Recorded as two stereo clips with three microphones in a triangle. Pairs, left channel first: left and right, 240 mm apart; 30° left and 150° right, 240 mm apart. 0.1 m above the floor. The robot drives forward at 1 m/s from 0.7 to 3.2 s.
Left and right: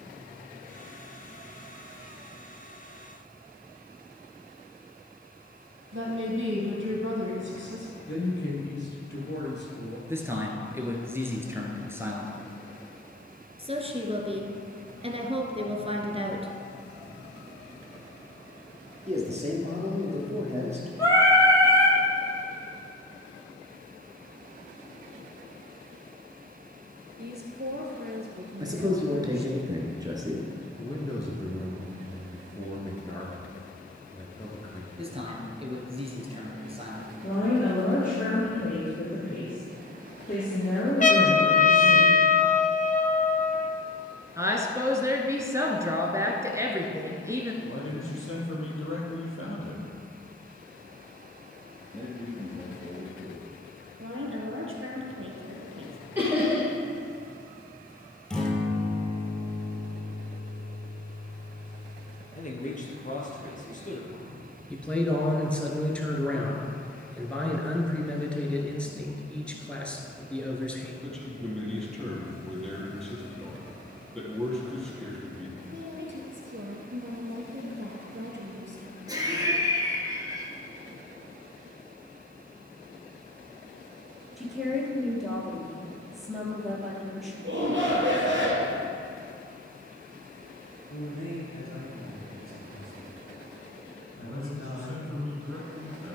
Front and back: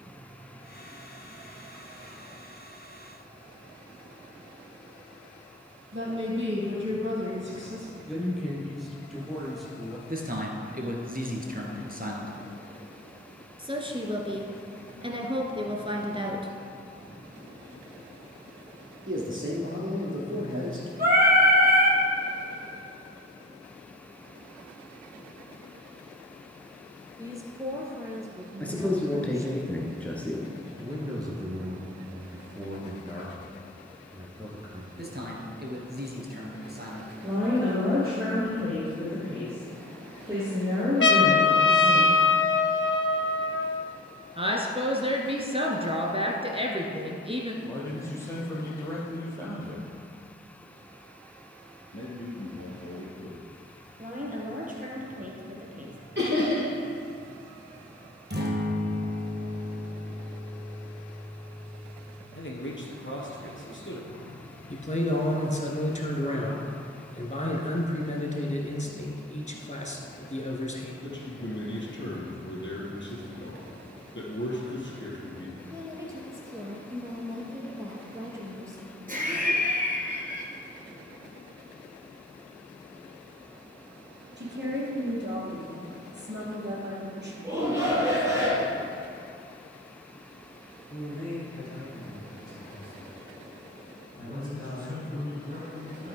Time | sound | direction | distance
5.9 | a woman speaking | 120° right | 3 m
8.1 | a man speaking | 120° left | 2.5 m
10.1 | a man speaking | 165° right | 1.4 m
13.6 | a woman speaking | 115° right | 1.1 m
19.1 | a man speaking | 150° right | 2.5 m
21.0 | singing | 165° left | 2 m
27.2 | a woman speaking | 75° right | 1.5 m
28.6 | a man speaking | 45° right | 1.5 m
30.8 | a man speaking | 150° left | 1.6 m
35.0 | a man speaking | 145° right | 2 m
37.2 | a woman speaking | 140° left | 3 m
41.0 | a trumpet | 45° left | 0.7 m
44.4 | a woman speaking | 150° right | 1.2 m
47.6 | a man speaking | 110° left | 3 m
51.9 | a man speaking | 25° left | 2.5 m
54.0 | a woman speaking | 100° right | 2.5 m
56.1 | laughter | 170° right | 2.5 m
58.3 | a guitar | 175° left | 1.5 m
62.4 | a man speaking | 40° left | 1.9 m
64.7 | a man speaking | 10° left | 1.4 m
71.0 | a man speaking | straight ahead | 3 m
75.6 | a woman speaking | 75° right | 2.5 m
79.1 | laughter | 155° right | 1.9 m
84.4 | a woman speaking | straight behind | 3 m
87.4 | a shout | 75° right | 2.5 m
90.9 | a man speaking | 100° left | 3.5 m
94.2 | a man speaking | 105° right | 4 m